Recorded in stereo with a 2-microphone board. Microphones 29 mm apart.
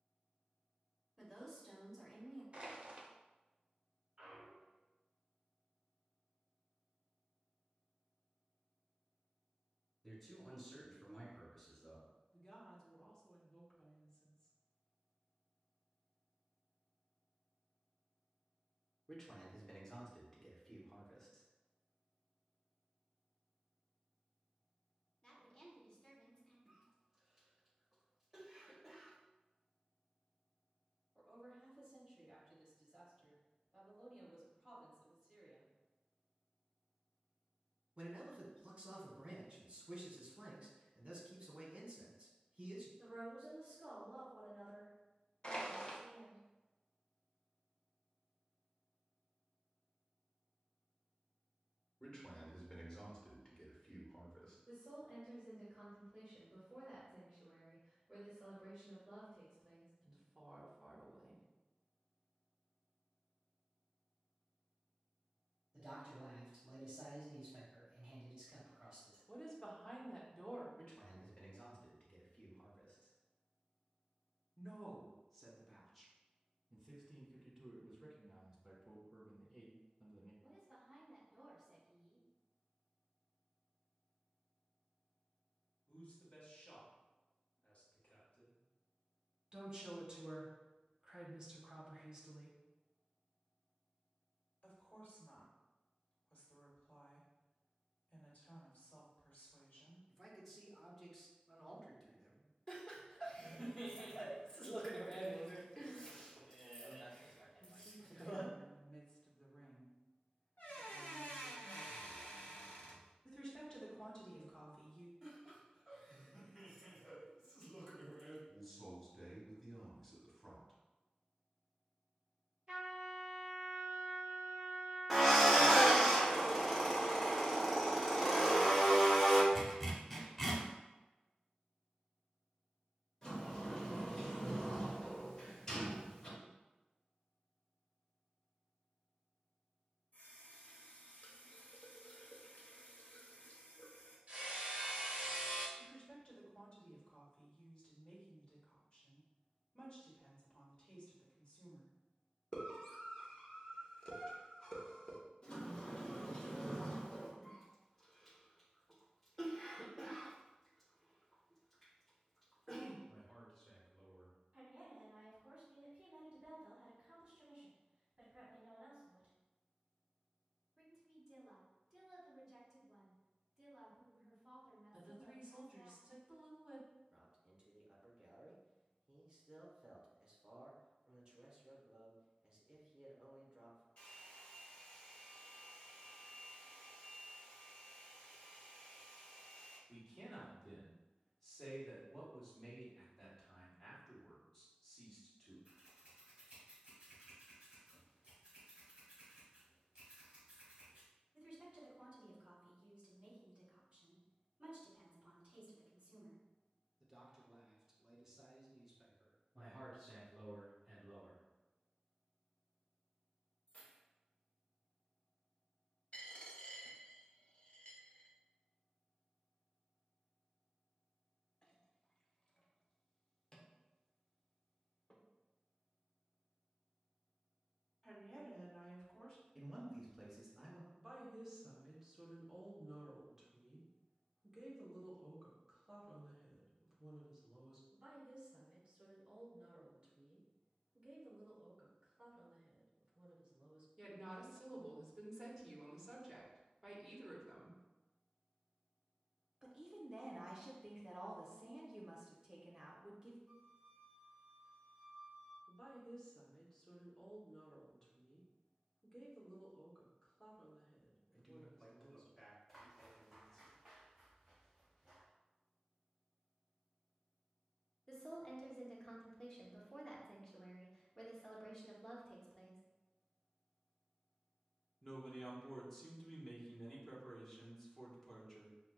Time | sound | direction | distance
1.2 | a woman speaking | 10° left (ahead or behind) | 1.3 m
2.5 | crushing | 40° right (ahead or behind) | 0.6 m
4.2 | a clunk | 45° right (ahead or behind) | 1.8 m
10.0 | a man speaking | 10° left (ahead or behind) | 1.5 m
12.3 | a woman speaking | 15° left (ahead or behind) | 0.7 m
19.1 | a man speaking | 15° left (ahead or behind) | 0.7 m
25.2 | a woman speaking | 30° left (ahead or behind) | 0.8 m
26.6 | a cough | centre (ahead or behind) | 0.8 m
31.1 | a woman speaking | 20° right (ahead or behind) | 1.4 m
38.0 | a man speaking | 45° right (ahead or behind) | 1.0 m
43.0 | a woman speaking | 20° right (ahead or behind) | 1.3 m
45.4 | crushing | 35° left (ahead or behind) | 0.8 m
52.0 | a man speaking | 25° left (ahead or behind) | 1.1 m
54.7 | a woman speaking | 25° right (ahead or behind) | 1.3 m
60.0 | a woman speaking | 10° right (ahead or behind) | 1.1 m
65.7 | a man speaking | 20° right (ahead or behind) | 2.0 m
69.3 | a woman speaking | 20° left (ahead or behind) | 0.8 m
70.8 | a man speaking | 50° left (ahead or behind) | 1.2 m
74.6 | a woman speaking | 10° left (ahead or behind) | 0.7 m
76.7 | a man speaking | 15° right (ahead or behind) | 0.9 m
80.4 | a woman speaking | 10° right (ahead or behind) | 1.8 m
85.9 | a man speaking | 50° left (ahead or behind) | 1.0 m
89.5 | a woman speaking | 25° right (ahead or behind) | 0.9 m
94.6 | a woman speaking | 60° left (ahead or behind) | 1.4 m
100.1 | a man speaking | 10° left (ahead or behind) | 1.0 m
102.7 | laughter | 25° left (ahead or behind) | 1.1 m
107.6 | a woman speaking | 25° left (ahead or behind) | 0.8 m
110.6 | a squeak | 80° left | 0.8 m
113.2 | a woman speaking | 30° left (ahead or behind) | 1.0 m
115.2 | laughter | centre (ahead or behind) | 1.9 m
118.5 | a man speaking | 15° left (ahead or behind) | 1.5 m
122.7 | a trumpet | 30° right (ahead or behind) | 1.6 m
125.1 | a drill | centre (ahead or behind) | 0.8 m
129.5 | a zipper | 10° left (ahead or behind) | 0.9 m
133.2 | a sliding door | 25° left (ahead or behind) | 1.5 m
140.1 | a running tap | 60° left (ahead or behind) | 0.9 m
144.3 | hammering | 45° right (ahead or behind) | 0.8 m
145.8 | a woman speaking | 35° left (ahead or behind) | 1.3 m
152.5 | a scream | 30° left (ahead or behind) | 0.9 m
155.4 | a sliding door | 30° left (ahead or behind) | 0.9 m
157.4 | a cough | 5° left (ahead or behind) | 0.8 m
163.1 | a man speaking | 20° left (ahead or behind) | 1.0 m
164.5 | a woman speaking | 35° right (ahead or behind) | 1.1 m
170.8 | a woman speaking | 10° right (ahead or behind) | 1.8 m
174.9 | a woman speaking | 30° right (ahead or behind) | 1.6 m
177.1 | a man speaking | 30° right (ahead or behind) | 0.9 m
184.0 | a hair dryer | 40° left (ahead or behind) | 1.1 m
189.9 | a man speaking | 15° left (ahead or behind) | 1.3 m
195.7 | scissors | 40° right (ahead or behind) | 1.5 m
201.3 | a woman speaking | 40° right (ahead or behind) | 2.0 m
207.0 | a man speaking | 15° right (ahead or behind) | 1.0 m
209.5 | a man speaking | 20° right (ahead or behind) | 1.8 m
213.7 | keys jangling | 50° left (ahead or behind) | 1.0 m
216.1 | a dropped coin | 45° left (ahead or behind) | 0.6 m
221.6 | a clink | 30° left (ahead or behind) | 0.5 m
228.0 | a woman speaking | 25° left (ahead or behind) | 1.4 m
229.6 | a man speaking | 5° right (ahead or behind) | 1.1 m
230.9 | a woman speaking | 15° right (ahead or behind) | 0.9 m
237.9 | a woman speaking | 40° right (ahead or behind) | 1.3 m
244.0 | a woman speaking | 5° right (ahead or behind) | 1.0 m
249.6 | a woman speaking | 25° right (ahead or behind) | 0.8 m
253.5 | a flute | 5° right (ahead or behind) | 1.4 m
255.7 | a woman speaking | 15° left (ahead or behind) | 0.7 m
261.3 | a man speaking | 10° left (ahead or behind) | 1.1 m
262.7 | footsteps | 5° left (ahead or behind) | 1.6 m
268.1 | a woman speaking | 25° left (ahead or behind) | 0.8 m
275.0 | a man speaking | 10° left (ahead or behind) | 0.9 m